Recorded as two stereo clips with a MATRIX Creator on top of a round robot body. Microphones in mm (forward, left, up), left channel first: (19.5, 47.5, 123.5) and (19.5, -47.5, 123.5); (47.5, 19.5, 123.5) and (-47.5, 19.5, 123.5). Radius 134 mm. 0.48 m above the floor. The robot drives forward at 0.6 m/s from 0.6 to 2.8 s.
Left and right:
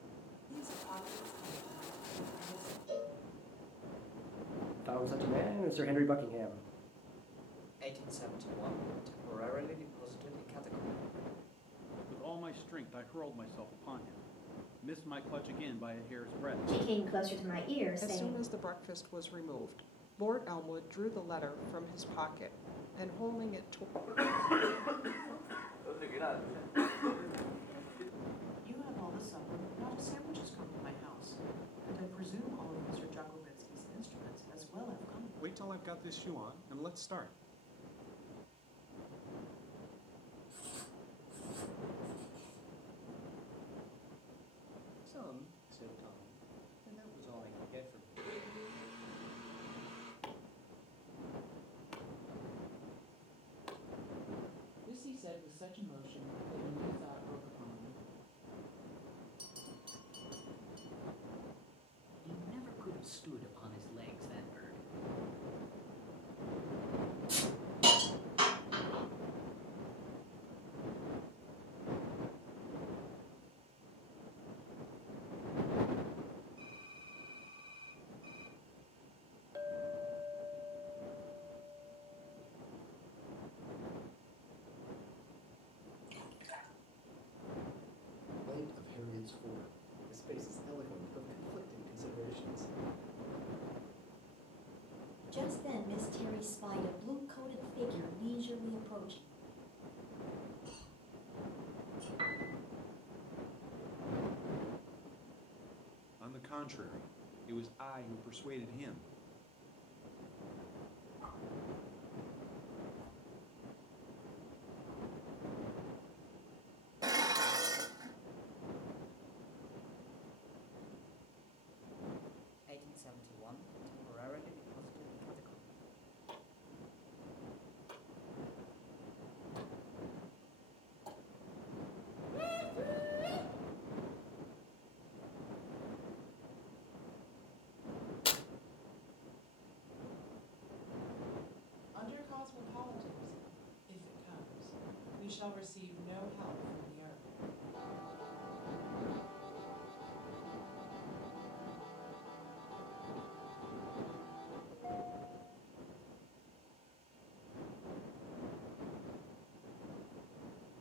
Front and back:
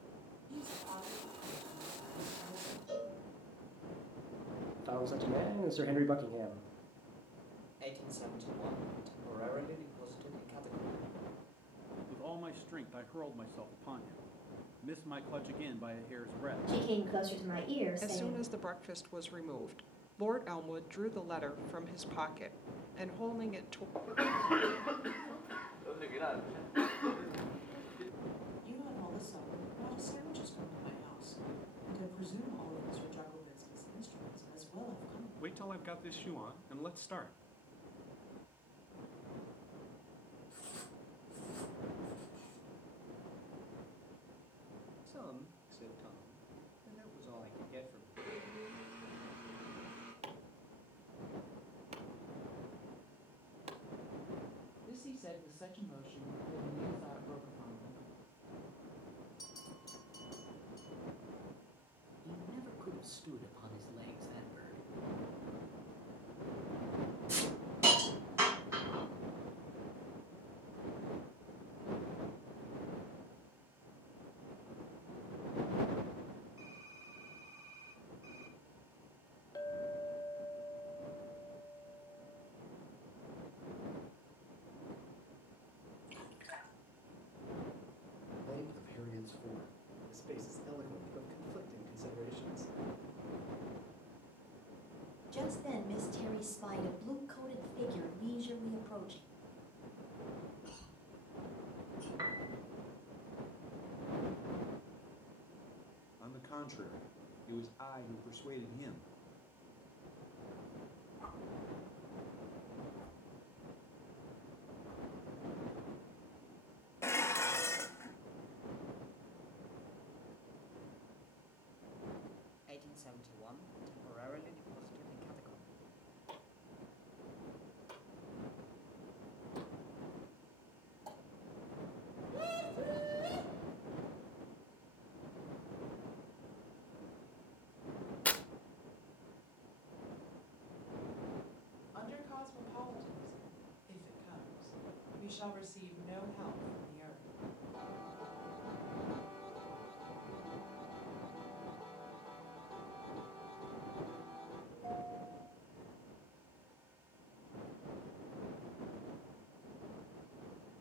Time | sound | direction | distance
0.5 | a woman speaking | 155° left | 1.6 m
2.9 | a cowbell | 135° right | 6 m
4.8 | a man speaking | 150° right | 1.0 m
7.8 | a man speaking | straight behind | 2.5 m
12.1 | a man speaking | 145° left | 0.7 m
16.7 | a woman speaking | straight behind | 1.8 m
18.0 | a woman speaking | 90° left | 0.8 m
23.9 | a cough | 60° left | 0.7 m
28.6 | a woman speaking | 15° right | 3 m
35.4 | a man speaking | 65° right | 1.0 m
40.5 | writing | 80° right | 3 m
45.1 | a man speaking | 130° right | 1.7 m
48.2 | a blender | 105° right | 2.5 m
50.2 | chopping | 175° left | 0.7 m
54.9 | a woman speaking | 75° right | 1.4 m
59.4 | a bell | 60° right | 4 m
62.2 | a man speaking | 170° right | 1.5 m
67.3 | a hiss | 120° right | 4.5 m
76.6 | typing on a keyboard | 125° right | 1.1 m
79.5 | a clink | 45° right | 1.0 m
86.1 | dripping | 105° right | 2.5 m
88.5 | a man speaking | 65° right | 2 m
90.1 | a man speaking | 130° right | 2.5 m
95.3 | a woman speaking | 95° right | 3 m
100.7 | a cough | 75° right | 4 m
102.2 | a piano | 125° right | 1.2 m
106.2 | a man speaking | 5° right | 0.8 m
111.2 | a whoosh | 95° right | 5 m
117.0 | dishes clattering | 55° right | 0.6 m
122.7 | a man speaking | 75° left | 1.2 m
126.3 | chopping | 125° right | 5.5 m
132.3 | a scream | 165° left | 2.5 m
138.2 | tearing paper | 75° left | 0.6 m
141.9 | a woman speaking | 70° right | 3.5 m
147.7 | a piano | 120° right | 5.5 m
154.7 | a ringtone | 160° right | 1.4 m